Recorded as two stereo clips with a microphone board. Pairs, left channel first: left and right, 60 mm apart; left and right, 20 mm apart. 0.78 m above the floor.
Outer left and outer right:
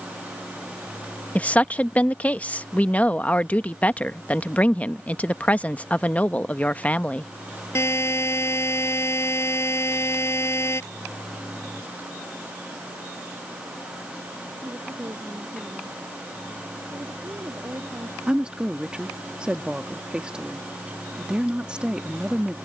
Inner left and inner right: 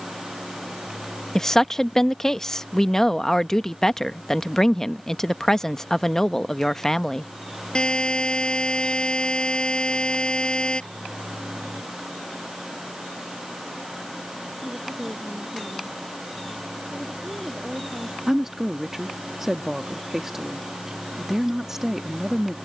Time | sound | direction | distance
1.4 | a woman speaking | 25° left (ahead or behind) | ?
7.8 | a buzzer | 50° left (ahead or behind) | ?
14.6 | a woman speaking | 45° right (ahead or behind) | ?
18.3 | a woman speaking | 15° right (ahead or behind) | ?